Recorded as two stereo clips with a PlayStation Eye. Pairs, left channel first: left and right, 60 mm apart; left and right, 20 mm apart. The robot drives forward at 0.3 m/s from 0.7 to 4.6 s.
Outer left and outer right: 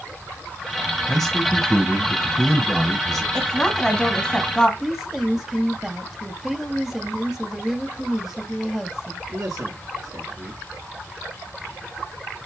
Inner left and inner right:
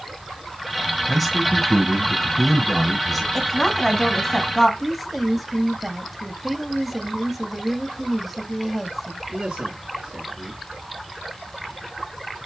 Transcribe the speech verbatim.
Hence they concluded that the human body is... It's not that I don't accept God. These things came about through a fatal resemblance of the river Calusa to the Hudson. Listen, said he.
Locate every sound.
1.1 s a man speaking: 5° left (ahead or behind), 1.3 m
3.3 s a woman speaking: 10° left (ahead or behind), 1.8 m
4.8 s a woman speaking: 5° right (ahead or behind), 1.0 m
9.3 s a man speaking: 65° right (ahead or behind), 3.5 m